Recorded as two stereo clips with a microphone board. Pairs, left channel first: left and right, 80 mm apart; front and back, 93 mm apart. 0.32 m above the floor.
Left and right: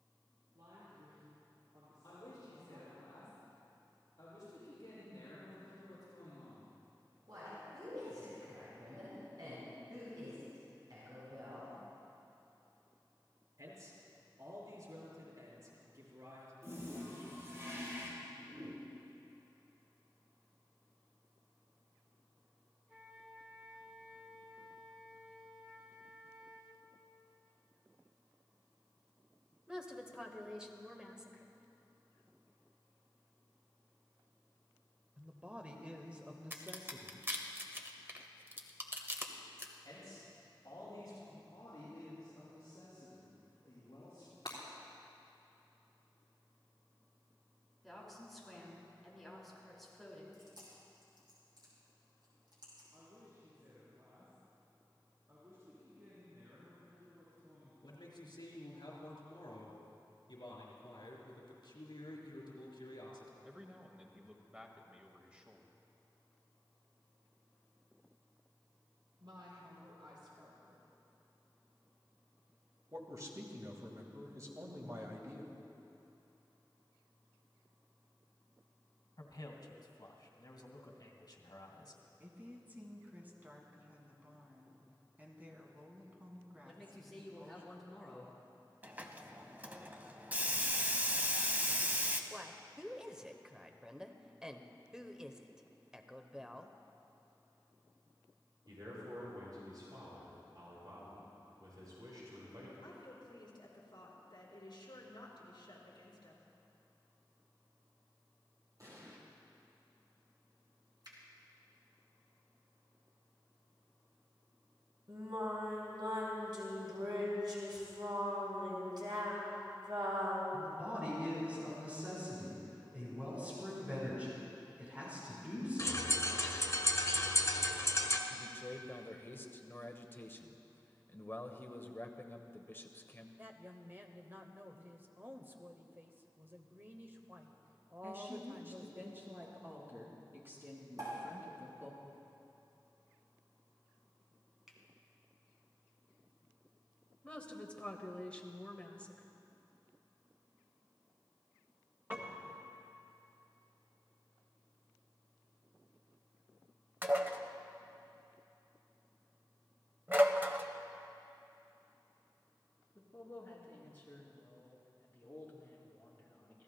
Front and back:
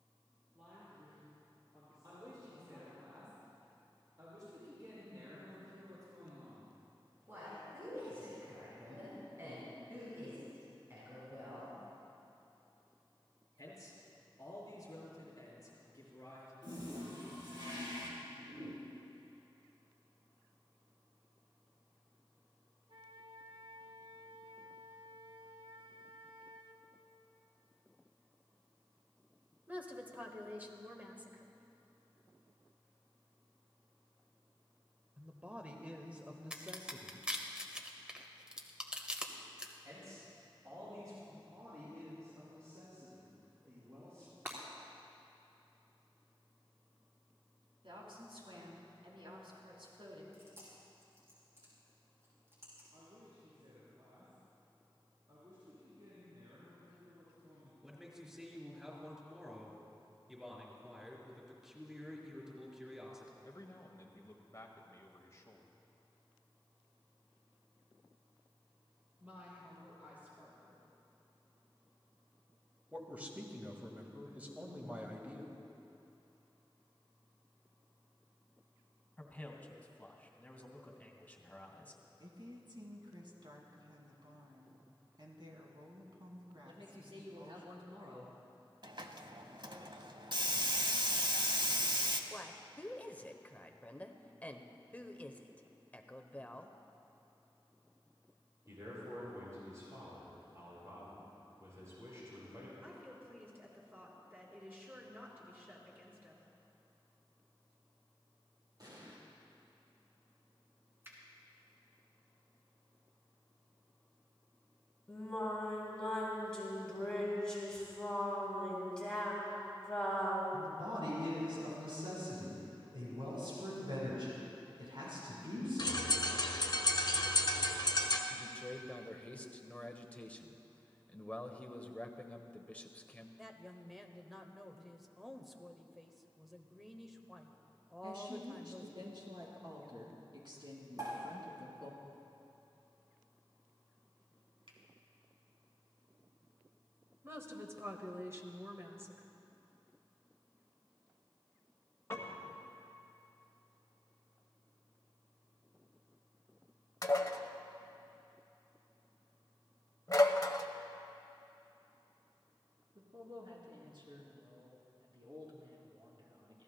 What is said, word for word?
I wish you said class. I wish we could get in there and hear what's going on. Why, who is it, Cartman? And who is it, Echo Bell? Hence, all these relative ends give rise to most of its population were massacred. And the body is of necessity. Hence, all these the body is of necessity. A well The oxen swam, and the ox carts floated. What makes you say you will have one tomorrow? Ivan inquired with a peculiar, irritable curiosity. Every now and then he looked back at me over his shoulder. My humble icebreaker. What we're speaking of, remember, is only my idea. Her pale cheeks flushed, and there was a look of anguish in her eyes. If he had seen Chris dark behind the barn, and there roll upon the grass. What makes you say you will have one tomorrow? Why, who is it? Cried Brenda. And who is it? Echoed Belle. He therefore went to his father, Alibaba, with his wish to invite him. I feel pleased at the thought that it is sure not to be shut against him. My London Bridge is falling down. The body is of necessity, a wellspring of energy. It has to do so. He betrayed neither haste nor agitation, and while he was wrapping up the bishop's camp, that young man did not know that his own swarthy face was a greenish white. All As she the time reached the bench-like altar extended in front of the pulpit. Most of its population were massacred. The Bobo had to answer no, and the old man wandered on again.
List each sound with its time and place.
0.5 s a woman speaking: 110° right, 5 m; by 3.0 s 85° right, 5 m
2.0 s a man speaking: 130° left, 6 m
7.3 s a woman speaking: 120° right, 6 m
13.6 s a man speaking: 50° right, 5.5 m
16.6 s a toilet flushing: 145° right, 4 m
18.2 s a whoosh: 145° right, 2.5 m
22.9 s a flute: 165° right, 1.2 m
29.7 s a woman speaking: 155° right, 1.3 m
35.2 s a man speaking: 135° right, 0.9 m
36.5 s a crack: 110° right, 1.3 m
39.8 s a man speaking: 130° left, 6 m
41.2 s a man speaking: 130° left, 5 m
44.5 s breaking glass: 110° left, 4 m
47.8 s a woman speaking: 175° left, 4.5 m
50.3 s chewing: 120° right, 5.5 m
52.9 s a man speaking: 140° right, 4.5 m
57.8 s a man speaking: 100° left, 4 m
63.4 s a man speaking: 25° right, 1.5 m
69.2 s a woman speaking: 110° right, 6.5 m
72.9 s a man speaking: 115° right, 2 m
79.2 s a man speaking: 70° left, 2 m
82.2 s a woman speaking: 155° right, 2.5 m
86.6 s a man speaking: 175° left, 4.5 m
88.8 s a hiss: 155° right, 0.9 m
92.3 s a woman speaking: 25° right, 0.8 m
98.7 s a man speaking: 125° right, 6.5 m
102.8 s a woman speaking: 110° left, 4 m
108.8 s an explosion: 135° right, 3 m
111.0 s a finger snap: 120° right, 3 m
115.1 s singing: 80° right, 3.5 m
120.5 s a man speaking: 160° right, 5 m
125.8 s a bird: 40° left, 1.2 m
128.3 s a man speaking: 60° left, 0.9 m
133.4 s a woman speaking: 95° right, 0.9 m
138.0 s a woman speaking: 150° right, 3.5 m
141.0 s a pop: 130° right, 6 m
144.7 s a finger snap: 175° right, 2.5 m
147.2 s a woman speaking: 150° left, 1.3 m
152.1 s a piano: 40° right, 1.7 m
157.0 s dishes clattering: 35° right, 0.8 m
162.9 s a man speaking: 155° left, 3.5 m